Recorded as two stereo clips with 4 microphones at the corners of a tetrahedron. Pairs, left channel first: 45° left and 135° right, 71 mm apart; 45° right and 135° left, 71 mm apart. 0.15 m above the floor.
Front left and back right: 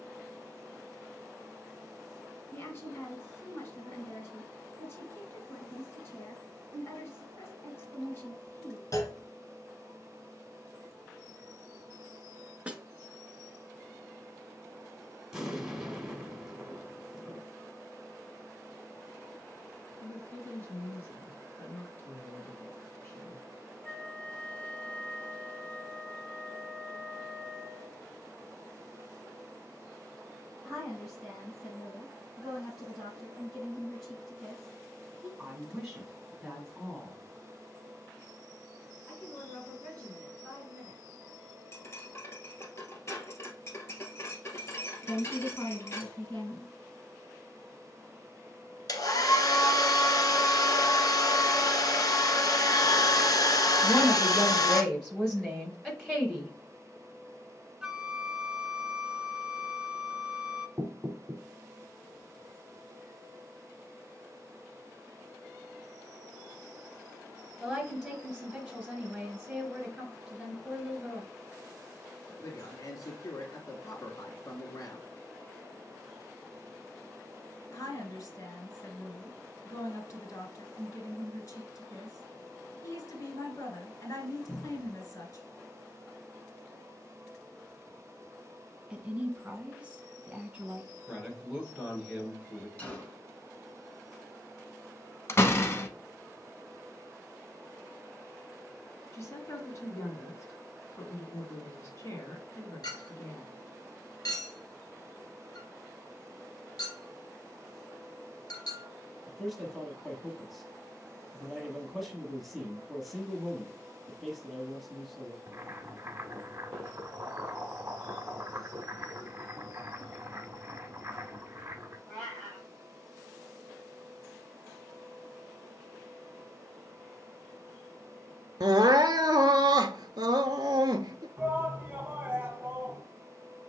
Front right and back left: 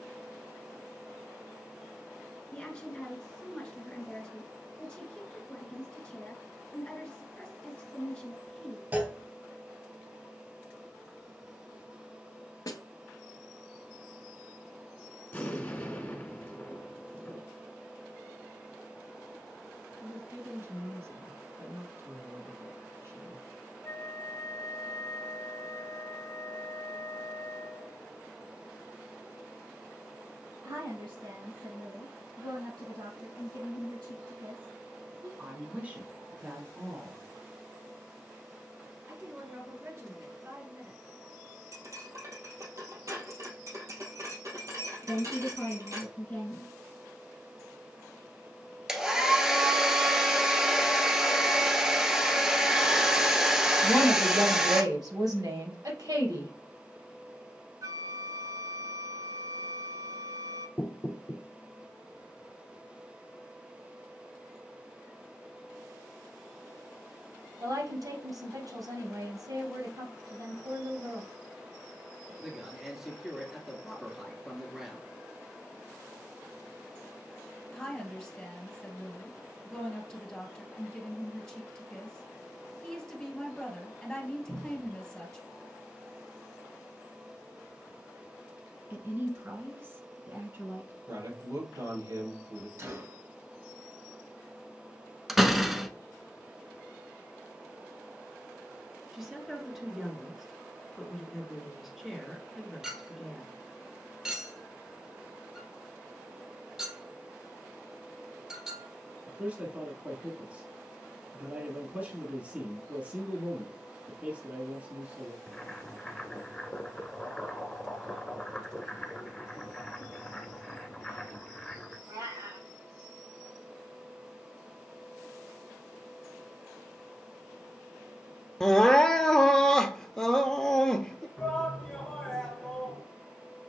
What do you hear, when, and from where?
2.5 s a woman speaking: 20° left, 2.0 m
8.9 s a clunk: 70° left, 1.1 m
12.7 s a snare drum: 65° right, 0.7 m
15.3 s an explosion: 65° right, 1.2 m
20.0 s a woman speaking: 95° left, 2.5 m
23.8 s a flute: 20° right, 0.9 m
30.6 s a woman speaking: 130° left, 3.5 m
35.4 s a woman speaking: 150° left, 1.6 m
39.1 s a woman speaking: 105° left, 2.5 m
41.7 s cutlery clinking: 95° left, 2.0 m
45.0 s a woman speaking: 5° left, 1.8 m
48.9 s a hair dryer: 50° left, 1.0 m
53.8 s a woman speaking: 125° left, 3.5 m
57.8 s a flute: 150° left, 0.5 m
60.8 s knocking: 70° right, 1.2 m
67.6 s a woman speaking: 135° left, 2.5 m
72.2 s a man speaking: 50° left, 1.9 m
77.7 s a woman speaking: 25° left, 2 m
84.5 s a cupboard door: 120° left, 3 m
88.9 s a woman speaking: 165° left, 1.4 m
91.1 s a man speaking: 125° left, 3 m
92.8 s a gunshot: 105° left, 1.3 m
95.3 s a door slam: 45° left, 0.8 m
99.1 s a woman speaking: 45° left, 2 m
102.8 s a clink: 50° left, 1.9 m
109.3 s a man speaking: 140° left, 1.0 m
115.5 s boiling: 115° right, 1.1 m
122.1 s a cat meowing: 125° left, 4 m
128.6 s crying: 130° right, 0.6 m
131.4 s a shout: 115° right, 1.5 m